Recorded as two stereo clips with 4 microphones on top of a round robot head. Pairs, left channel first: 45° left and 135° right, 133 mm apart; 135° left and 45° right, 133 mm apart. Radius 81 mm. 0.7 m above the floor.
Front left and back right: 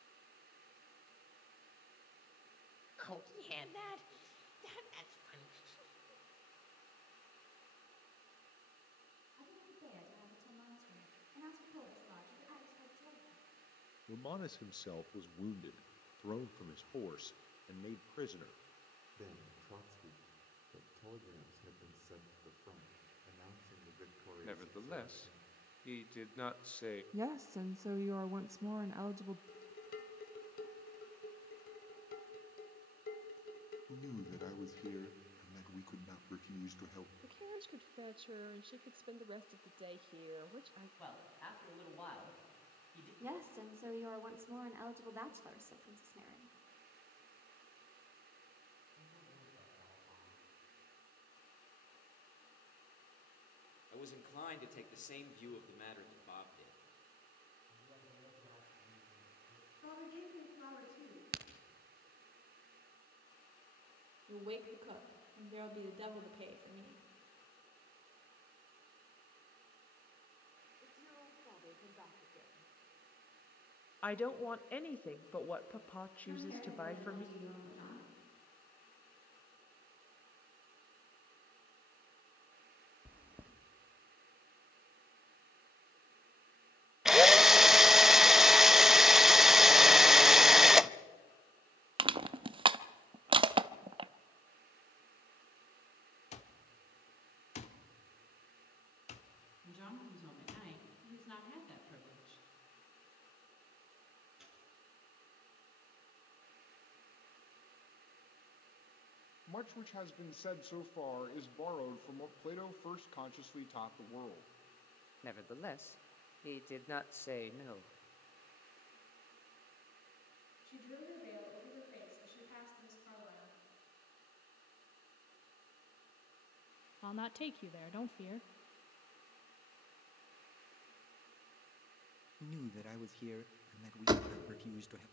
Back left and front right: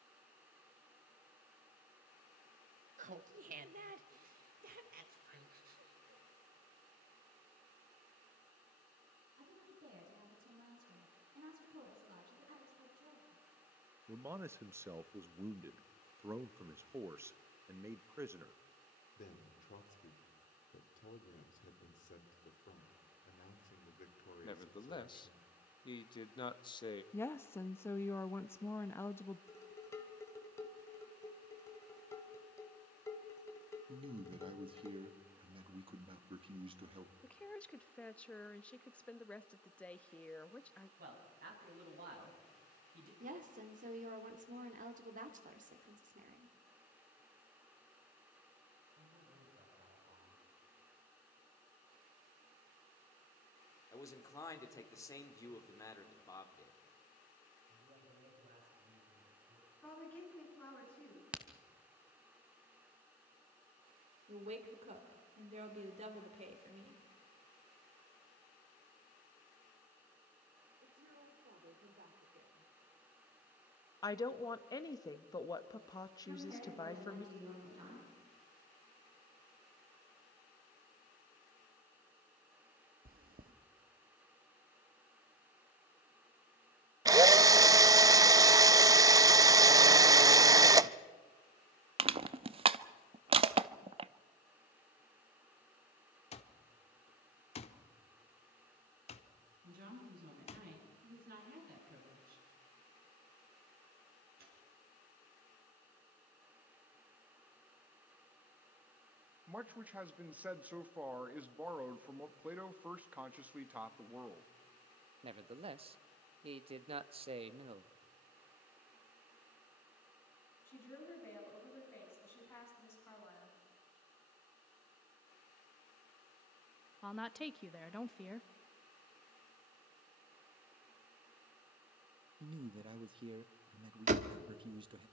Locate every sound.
3.0 s laughter: 35° right, 0.9 m; by 6.2 s 50° right, 3 m
9.4 s a woman speaking: 65° right, 7.5 m
14.1 s a man speaking: 15° left, 0.5 m
19.2 s a man speaking: 155° left, 2 m
24.4 s a man speaking: 120° left, 0.9 m
27.1 s a woman speaking: 175° right, 0.6 m
29.5 s dishes clattering: 65° left, 2 m
33.9 s a man speaking: 10° right, 1.6 m
37.2 s a woman speaking: 150° right, 0.8 m
41.0 s a man speaking: 35° right, 6.5 m
43.2 s a woman speaking: 60° right, 2.5 m
49.0 s a man speaking: 85° right, 7.5 m
53.9 s a man speaking: 70° left, 2 m
57.7 s a man speaking: 80° right, 9.5 m
59.8 s a woman speaking: 55° left, 10 m
61.3 s a crack: 130° right, 0.9 m
64.3 s a woman speaking: 85° right, 2.5 m
70.8 s a woman speaking: 45° right, 2.5 m
74.0 s a woman speaking: 115° left, 1.1 m
76.2 s a woman speaking: 10° left, 7.5 m
83.0 s chewing: 55° right, 0.8 m
87.0 s a drill: 50° right, 0.6 m
92.0 s crushing: 85° right, 0.6 m
96.3 s an alarm clock: 90° left, 0.9 m
99.6 s a woman speaking: 35° right, 8 m
104.4 s tearing paper: 45° right, 6.5 m
109.5 s a man speaking: 30° left, 1.2 m
115.2 s a man speaking: 20° right, 0.7 m
120.7 s a woman speaking: 60° left, 7 m
127.0 s a woman speaking: 45° left, 0.6 m
132.4 s a man speaking: 45° right, 0.6 m
134.1 s a door slam: 75° right, 1.1 m